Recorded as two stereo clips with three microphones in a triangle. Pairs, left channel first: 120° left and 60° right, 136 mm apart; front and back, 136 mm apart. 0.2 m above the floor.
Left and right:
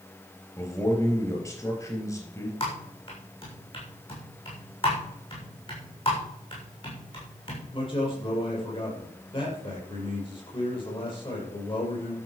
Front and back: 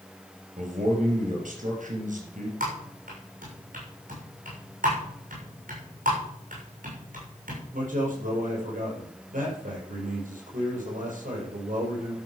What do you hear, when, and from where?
0.6 s a man speaking: 175° right, 4 m
2.6 s typing on a keyboard: 170° left, 6.5 m
7.7 s a man speaking: 170° left, 7 m